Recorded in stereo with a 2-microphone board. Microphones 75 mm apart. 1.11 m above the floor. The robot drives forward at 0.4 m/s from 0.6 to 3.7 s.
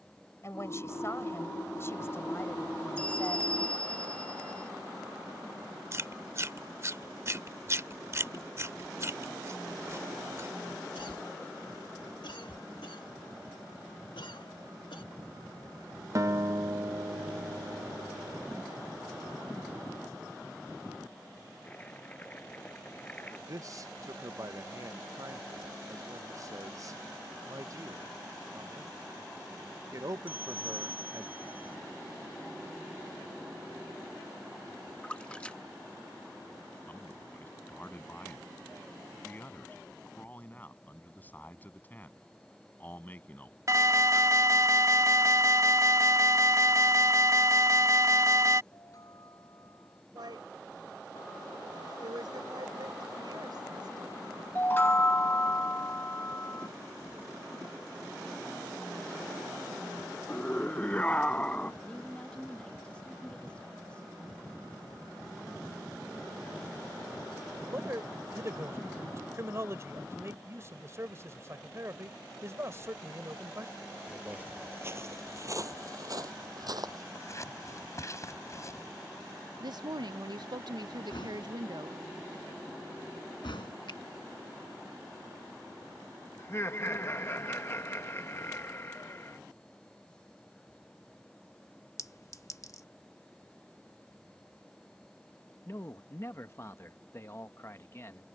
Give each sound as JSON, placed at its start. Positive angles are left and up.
{"t": 0.4, "sound": "a woman speaking", "side_deg": 35}
{"t": 3.0, "sound": "a bell", "side_deg": 15}
{"t": 5.9, "sound": "chewing", "side_deg": -40}
{"t": 10.9, "sound": "a cough", "side_deg": 85}
{"t": 16.1, "sound": "a guitar", "side_deg": -45}
{"t": 21.6, "sound": "chopping", "side_deg": 20}
{"t": 23.5, "sound": "a man speaking", "side_deg": -45}
{"t": 30.3, "sound": "a bell", "side_deg": -20}
{"t": 35.0, "sound": "a splash", "side_deg": 15}
{"t": 36.9, "sound": "a man speaking", "side_deg": 25}
{"t": 43.7, "sound": "an alarm", "side_deg": -45}
{"t": 48.7, "sound": "a chime", "side_deg": 50}
{"t": 50.1, "sound": "a woman speaking", "side_deg": -65}
{"t": 54.5, "sound": "a chime", "side_deg": 30}
{"t": 60.3, "sound": "a scream", "side_deg": 20}
{"t": 61.8, "sound": "a woman speaking", "side_deg": 15}
{"t": 67.7, "sound": "a man speaking", "side_deg": -35}
{"t": 74.1, "sound": "footsteps", "side_deg": -15}
{"t": 77.2, "sound": "scissors", "side_deg": 40}
{"t": 79.6, "sound": "a woman speaking", "side_deg": -65}
{"t": 81.1, "sound": "knocking", "side_deg": 85}
{"t": 83.9, "sound": "a finger snap", "side_deg": 75}
{"t": 86.4, "sound": "laughter", "side_deg": 35}
{"t": 92.0, "sound": "a clink", "side_deg": 45}
{"t": 95.7, "sound": "a man speaking", "side_deg": 35}